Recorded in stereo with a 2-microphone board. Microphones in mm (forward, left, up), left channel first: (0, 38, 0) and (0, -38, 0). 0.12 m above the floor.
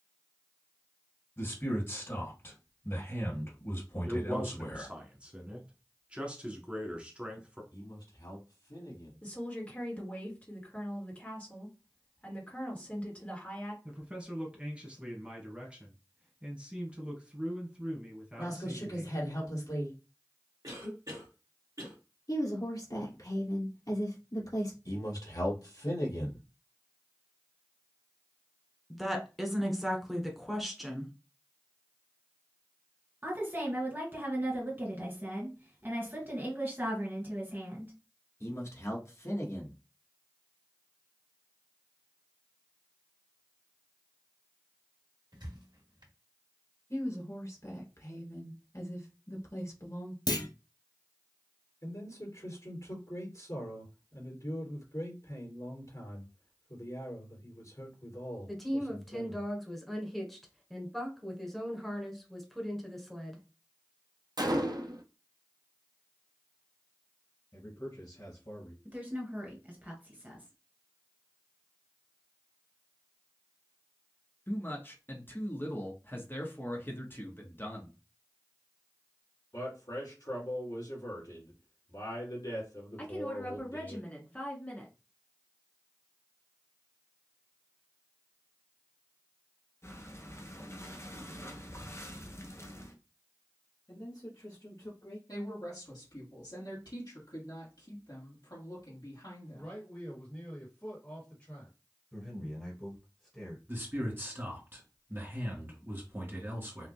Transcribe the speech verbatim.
The spirit stopped. The hand was pointed there was elsewhere. No science in it, just his greater strength for... He must help Finnegan. The soldier carried the waif to the colonel of the castle, and the colonel sent it to the high-at... The professor looked anxiously in my direction, and seemed to look through and through me without... Roscoe shook his head helplessly. He was horseback paving, as if the place... He must help Finnegan. That isn't exactly the question. All the same, I would like to have another look at it, I said, and I slipped an English sovereign into his hand. He must help Finnegan. He was a horseback paving, as if the place belonged. And then Sir Tristram took great sorrow, and endured with great pain long time, for the arrow that he was hurt withal. The team of ten dogs was unhitched, and Buck, with his own harness, was put into the sled. Every purchase has far reach. There's no hurry, as Patsy says. Too much and too little has therefore hitherto been done. But fresh trouble was averted by the death of the I can order up a regiment in five minutes. And then Sir Tristram took great... They were restless pupils, and their teacher could not keep them from looking behind them. The right wheel was nearly a foot off the track. Sir Henry and I both stared. The spirit stopped. The hand was pointed elsewhere.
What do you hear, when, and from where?
1.4 s a man speaking: 35° left (ahead or behind), 2.5 m
4.1 s a man speaking: 15° right (ahead or behind), 1.1 m
7.7 s a man speaking: 65° left (ahead or behind), 3.5 m
9.2 s a woman speaking: 15° left (ahead or behind), 1.9 m
13.8 s a man speaking: 15° right (ahead or behind), 1.6 m
18.4 s a woman speaking: 60° left (ahead or behind), 3.5 m
20.6 s a cough: 55° right (ahead or behind), 2 m
22.3 s a woman speaking: 50° left (ahead or behind), 2.5 m
24.9 s a man speaking: 60° left (ahead or behind), 2.5 m
28.9 s a woman speaking: centre (ahead or behind), 1.1 m
33.2 s a woman speaking: 30° right (ahead or behind), 1.9 m
38.4 s a man speaking: 40° left (ahead or behind), 1.6 m
45.3 s a squeak: 85° right, 2 m
46.9 s a woman speaking: 45° left (ahead or behind), 1.6 m
50.3 s a clunk: 70° left (ahead or behind), 0.8 m
51.8 s a man speaking: 50° left (ahead or behind), 3 m
58.5 s a woman speaking: centre (ahead or behind), 1.2 m
64.4 s a gunshot: 70° right (ahead or behind), 0.7 m
67.5 s a man speaking: 50° left (ahead or behind), 2.0 m
68.8 s a woman speaking: 25° right (ahead or behind), 1.7 m
74.5 s a man speaking: 30° left (ahead or behind), 1.3 m
79.5 s a man speaking: 60° left (ahead or behind), 3.5 m
83.0 s a woman speaking: 20° left (ahead or behind), 1.2 m
89.8 s breathing: 40° left (ahead or behind), 1.0 m
93.9 s a man speaking: 55° left (ahead or behind), 2.5 m
95.3 s a woman speaking: 65° left (ahead or behind), 3 m
99.5 s a man speaking: 20° left (ahead or behind), 2 m
102.1 s a man speaking: 10° left (ahead or behind), 1.7 m
103.7 s a man speaking: 30° right (ahead or behind), 1.6 m